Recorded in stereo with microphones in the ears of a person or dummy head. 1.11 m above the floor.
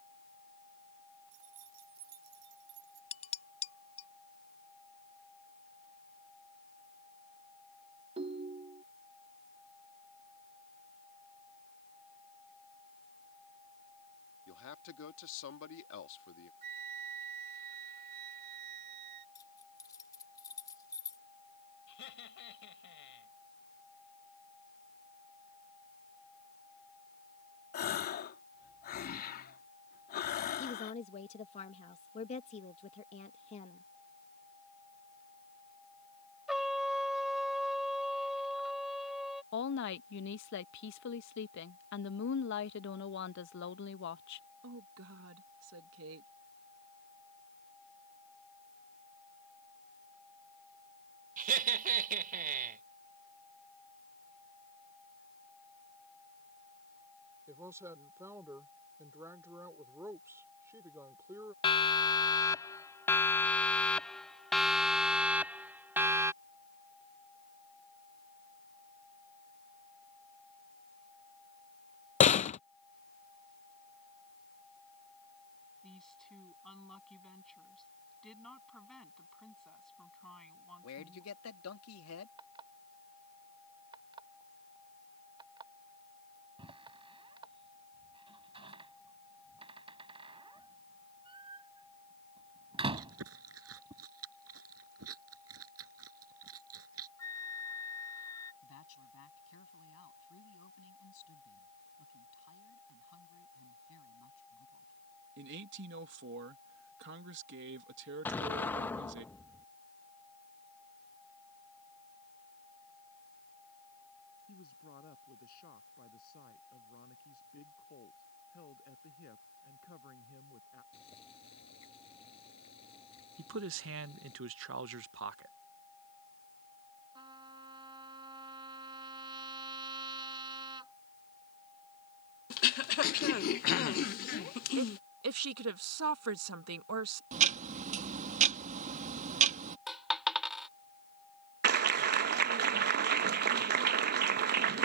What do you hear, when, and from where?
1.3 s keys jangling: 35° right (ahead or behind); by 3.0 s 65° right (ahead or behind)
3.1 s dishes clattering: 35° left (ahead or behind)
8.2 s a ringtone: 30° right (ahead or behind)
14.5 s a man speaking: 70° left (ahead or behind)
16.6 s a flute: 55° right (ahead or behind)
19.4 s keys jangling: 20° left (ahead or behind)
21.9 s laughter: 65° left (ahead or behind)
27.7 s a gasp: 50° left (ahead or behind)
30.6 s a woman speaking: 30° left (ahead or behind)
36.5 s a trumpet: centre (ahead or behind)
39.5 s a woman speaking: 60° left (ahead or behind)
44.6 s a woman speaking: 65° right (ahead or behind)
51.4 s laughter: 45° right (ahead or behind)
57.5 s a woman speaking: 15° right (ahead or behind)
61.6 s a siren: 30° left (ahead or behind); by 66.3 s 10° right (ahead or behind)
72.2 s a door slam: 40° left (ahead or behind)
75.8 s a woman speaking: 5° left (ahead or behind)
80.8 s a man speaking: 80° left
82.4 s an alarm clock: 20° right (ahead or behind)
86.6 s a door slam: 25° right (ahead or behind)
92.9 s chewing: 80° right
97.2 s a flute: 20° left (ahead or behind)
98.6 s a woman speaking: 80° left
105.4 s a man speaking: 60° right (ahead or behind)
108.2 s an explosion: 10° left (ahead or behind)
114.5 s a man speaking: 50° left (ahead or behind)
120.9 s boiling: 30° left (ahead or behind)
123.4 s a man speaking: 60° right (ahead or behind)
127.2 s a trumpet: 25° right (ahead or behind)
132.5 s throat clearing: 45° left (ahead or behind)
134.8 s a woman speaking: 75° right (ahead or behind)
137.3 s ticking: 40° right (ahead or behind)
139.9 s a dropped coin: centre (ahead or behind)
141.6 s a clap: 45° right (ahead or behind)